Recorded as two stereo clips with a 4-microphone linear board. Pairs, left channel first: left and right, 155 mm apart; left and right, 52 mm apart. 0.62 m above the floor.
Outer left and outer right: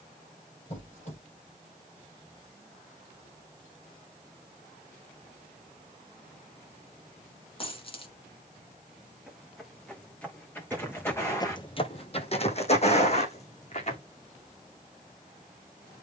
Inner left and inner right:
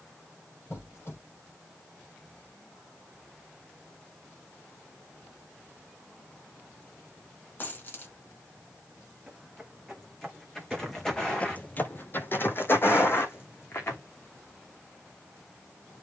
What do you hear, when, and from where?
0.7 s a squeak: 45° left (ahead or behind), 6 m
7.6 s a dropped coin: 35° left (ahead or behind), 3 m
9.3 s footsteps: centre (ahead or behind), 2.5 m; by 11.6 s 20° left (ahead or behind), 3.5 m
10.7 s footsteps: 25° right (ahead or behind), 0.6 m; by 14.0 s 45° left (ahead or behind), 3.5 m